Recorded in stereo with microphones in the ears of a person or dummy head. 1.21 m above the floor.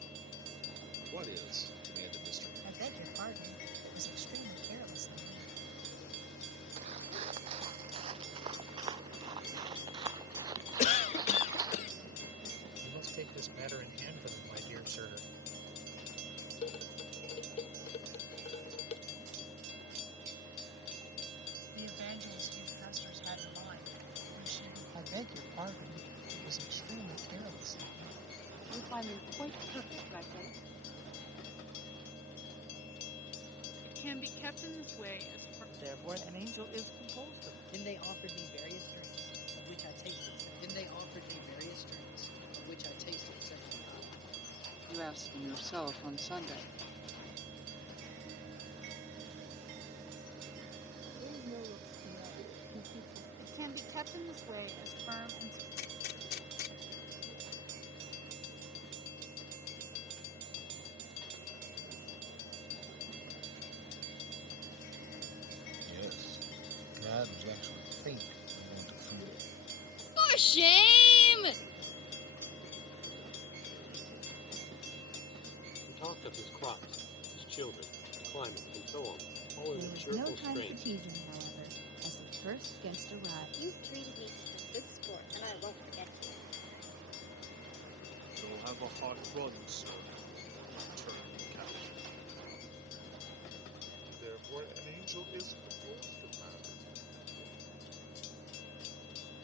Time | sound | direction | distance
1.1 | a man speaking | 20° right (ahead or behind) | ?
2.6 | a woman speaking | 70° right (ahead or behind) | ?
6.8 | footsteps | 40° right (ahead or behind) | ?
10.8 | a cough | 40° left (ahead or behind) | ?
12.8 | a man speaking | 55° right (ahead or behind) | ?
16.6 | dishes clattering | 35° left (ahead or behind) | ?
21.7 | a woman speaking | 65° right (ahead or behind) | ?
24.9 | a woman speaking | 25° right (ahead or behind) | ?
28.7 | a woman speaking | 10° left (ahead or behind) | ?
33.8 | a woman speaking | 10° left (ahead or behind) | ?
35.8 | a man speaking | 10° right (ahead or behind) | ?
37.7 | a man speaking | 40° left (ahead or behind) | ?
40.6 | a man speaking | 55° left (ahead or behind) | ?
44.9 | a woman speaking | centre (ahead or behind) | ?
51.2 | a woman speaking | 30° right (ahead or behind) | ?
53.4 | a woman speaking | 15° right (ahead or behind) | ?
55.7 | a gunshot | 55° left (ahead or behind) | ?
65.9 | a man speaking | 80° right | ?
70.2 | a shout | 25° left (ahead or behind) | ?
75.9 | a man speaking | 25° left (ahead or behind) | ?
79.7 | a woman speaking | 70° right (ahead or behind) | ?
83.6 | a woman speaking | 40° left (ahead or behind) | ?
88.4 | a man speaking | 50° right (ahead or behind) | ?
94.1 | a man speaking | 20° right (ahead or behind) | ?